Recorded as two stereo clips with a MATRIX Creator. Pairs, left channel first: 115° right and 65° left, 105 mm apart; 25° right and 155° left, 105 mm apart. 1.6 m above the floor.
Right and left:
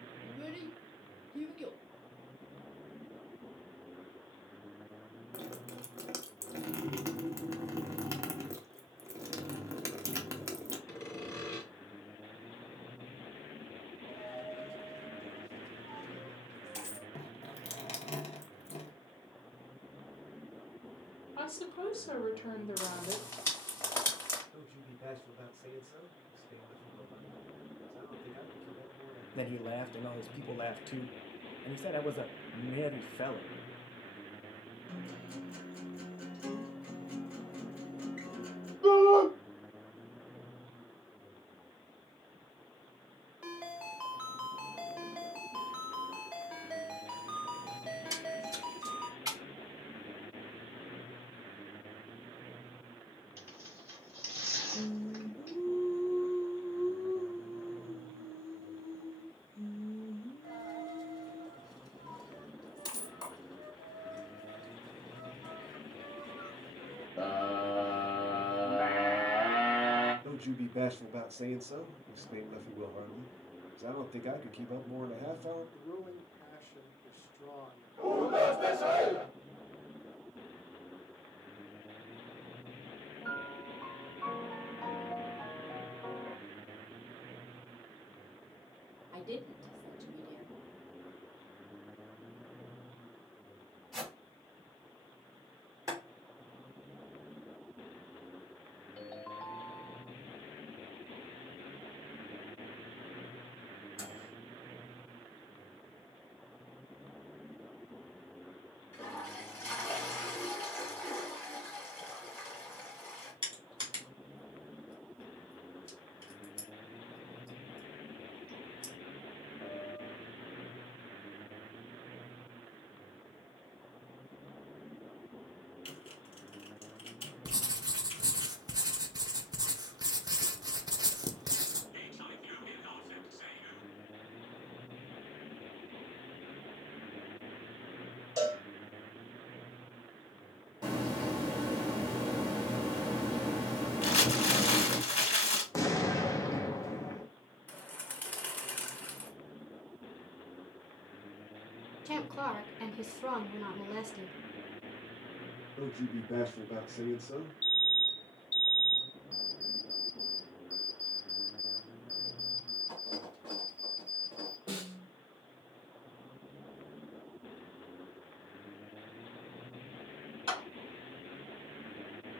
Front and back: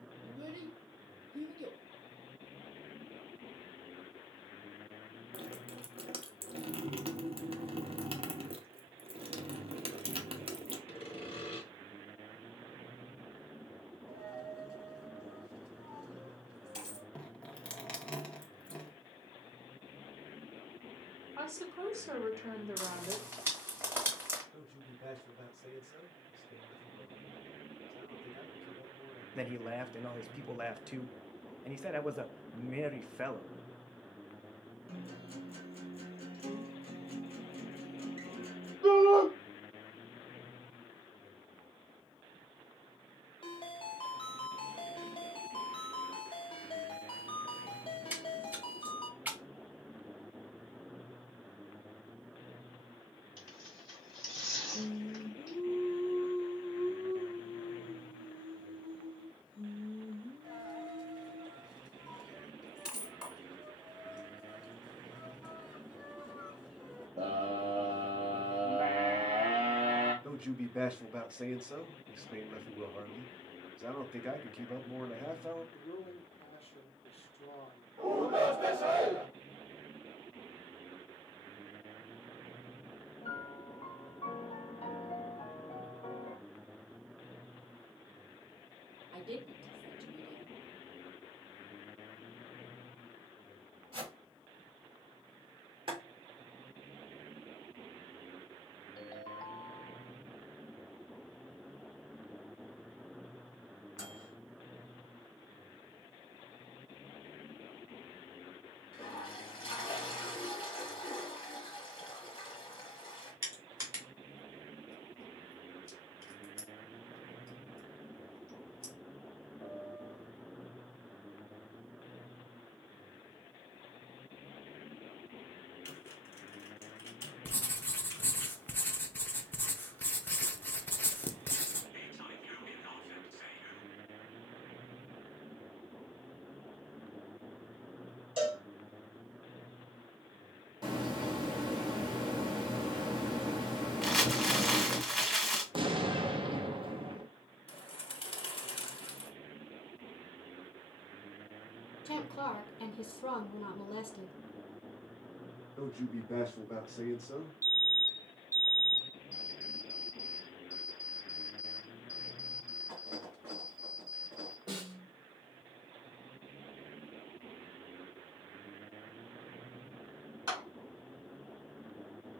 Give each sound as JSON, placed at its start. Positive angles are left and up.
{"t": 0.2, "sound": "a child speaking", "azimuth_deg": 150, "distance_m": 0.6}
{"t": 5.3, "sound": "dripping", "azimuth_deg": 130, "distance_m": 0.7}
{"t": 10.9, "sound": "sawing", "azimuth_deg": -50, "distance_m": 1.3}
{"t": 14.1, "sound": "a dropped coin", "azimuth_deg": 130, "distance_m": 3.5}
{"t": 17.1, "sound": "dripping", "azimuth_deg": -105, "distance_m": 0.9}
{"t": 21.4, "sound": "a woman speaking", "azimuth_deg": -140, "distance_m": 1.2}
{"t": 22.8, "sound": "frying", "azimuth_deg": -155, "distance_m": 1.5}
{"t": 24.5, "sound": "a man speaking", "azimuth_deg": 135, "distance_m": 3.0}
{"t": 29.4, "sound": "a man speaking", "azimuth_deg": -120, "distance_m": 0.6}
{"t": 34.9, "sound": "a guitar", "azimuth_deg": 145, "distance_m": 1.3}
{"t": 38.8, "sound": "a shout", "azimuth_deg": 115, "distance_m": 1.9}
{"t": 43.4, "sound": "a ringtone", "azimuth_deg": -10, "distance_m": 0.8}
{"t": 48.1, "sound": "a splash", "azimuth_deg": 90, "distance_m": 0.7}
{"t": 53.4, "sound": "tearing paper", "azimuth_deg": 130, "distance_m": 2.0}
{"t": 54.7, "sound": "singing", "azimuth_deg": 95, "distance_m": 1.4}
{"t": 60.4, "sound": "a dropped coin", "azimuth_deg": -120, "distance_m": 1.9}
{"t": 67.2, "sound": "a scream", "azimuth_deg": 165, "distance_m": 0.6}
{"t": 70.2, "sound": "a man speaking", "azimuth_deg": 75, "distance_m": 0.8}
{"t": 75.7, "sound": "a man speaking", "azimuth_deg": -45, "distance_m": 0.8}
{"t": 78.0, "sound": "a shout", "azimuth_deg": 115, "distance_m": 3.0}
{"t": 83.2, "sound": "a piano", "azimuth_deg": -25, "distance_m": 0.9}
{"t": 89.1, "sound": "a woman speaking", "azimuth_deg": 125, "distance_m": 1.6}
{"t": 93.9, "sound": "a whoosh", "azimuth_deg": 155, "distance_m": 2.5}
{"t": 95.9, "sound": "boiling", "azimuth_deg": 125, "distance_m": 2.5}
{"t": 99.0, "sound": "a ringtone", "azimuth_deg": -40, "distance_m": 1.4}
{"t": 104.0, "sound": "a microwave", "azimuth_deg": 100, "distance_m": 1.7}
{"t": 108.9, "sound": "a toilet flushing", "azimuth_deg": -45, "distance_m": 1.5}
{"t": 113.4, "sound": "crushing", "azimuth_deg": 105, "distance_m": 2.5}
{"t": 119.6, "sound": "a piano", "azimuth_deg": -70, "distance_m": 1.2}
{"t": 125.8, "sound": "typing on a keyboard", "azimuth_deg": -90, "distance_m": 1.2}
{"t": 127.5, "sound": "writing", "azimuth_deg": 40, "distance_m": 0.6}
{"t": 131.9, "sound": "whispering", "azimuth_deg": -90, "distance_m": 0.8}
{"t": 138.4, "sound": "a cowbell", "azimuth_deg": 125, "distance_m": 1.9}
{"t": 140.8, "sound": "a hiss", "azimuth_deg": 115, "distance_m": 1.7}
{"t": 144.0, "sound": "crumpling", "azimuth_deg": -110, "distance_m": 1.8}
{"t": 145.7, "sound": "an explosion", "azimuth_deg": -170, "distance_m": 0.6}
{"t": 147.7, "sound": "a bird", "azimuth_deg": -40, "distance_m": 1.0}
{"t": 152.1, "sound": "a woman speaking", "azimuth_deg": -10, "distance_m": 0.7}
{"t": 155.8, "sound": "a man speaking", "azimuth_deg": -90, "distance_m": 1.3}
{"t": 157.6, "sound": "a fire alarm", "azimuth_deg": -40, "distance_m": 0.7}
{"t": 159.3, "sound": "an alarm clock", "azimuth_deg": 105, "distance_m": 3.0}
{"t": 164.7, "sound": "a snare drum", "azimuth_deg": 110, "distance_m": 1.6}
{"t": 170.5, "sound": "a clap", "azimuth_deg": 105, "distance_m": 2.5}